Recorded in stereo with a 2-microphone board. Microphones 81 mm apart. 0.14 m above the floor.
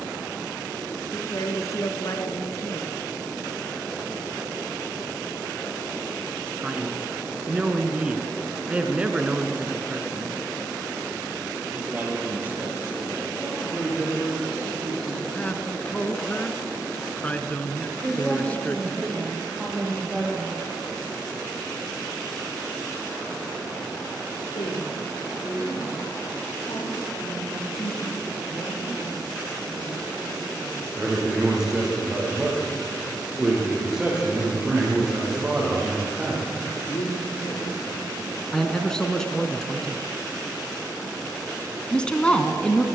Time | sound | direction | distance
1.1 | a woman speaking | 45° left (ahead or behind) | 1.6 m
6.6 | a man speaking | 15° right (ahead or behind) | 1.6 m
11.7 | a man speaking | 20° right (ahead or behind) | 4 m
13.4 | a man speaking | centre (ahead or behind) | 5 m
15.3 | a man speaking | 20° left (ahead or behind) | 1.3 m
18.0 | a woman speaking | 10° right (ahead or behind) | 4.5 m
24.5 | a woman speaking | 75° left (ahead or behind) | 6 m
31.0 | a man speaking | 5° right (ahead or behind) | 7.5 m
36.6 | a man speaking | 70° left (ahead or behind) | 4.5 m
38.5 | a man speaking | 10° left (ahead or behind) | 1.3 m
41.9 | a woman speaking | 10° left (ahead or behind) | 1.3 m